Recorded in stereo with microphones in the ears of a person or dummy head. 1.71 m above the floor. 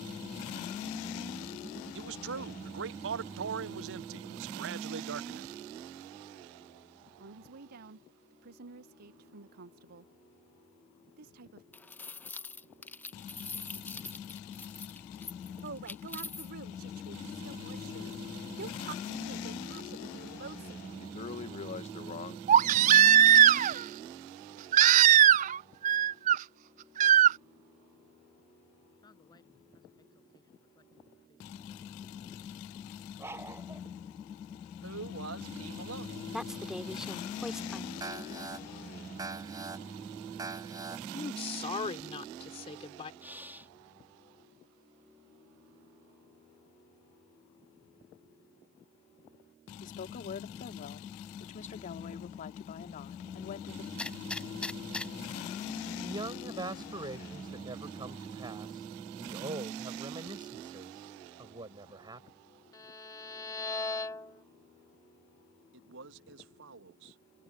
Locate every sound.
1.9 s a man speaking: 80° right
7.2 s a woman speaking: 50° right (ahead or behind)
11.7 s keys jangling: 10° left (ahead or behind)
15.6 s a woman speaking: 50° right (ahead or behind)
21.0 s a man speaking: 40° left (ahead or behind)
22.5 s a baby crying: 45° right (ahead or behind)
28.9 s a man speaking: 25° left (ahead or behind)
33.2 s a dog barking: 10° right (ahead or behind)
34.8 s a man speaking: 80° right
36.3 s a woman speaking: centre (ahead or behind)
38.0 s an alarm: 15° right (ahead or behind)
41.1 s a woman speaking: 35° left (ahead or behind)
43.2 s breathing: 5° right (ahead or behind)
49.8 s a woman speaking: 45° left (ahead or behind)
54.0 s a gunshot: 5° left (ahead or behind)
56.0 s a man speaking: 20° right (ahead or behind)
62.7 s a violin: 20° left (ahead or behind)
65.7 s a man speaking: 65° right (ahead or behind)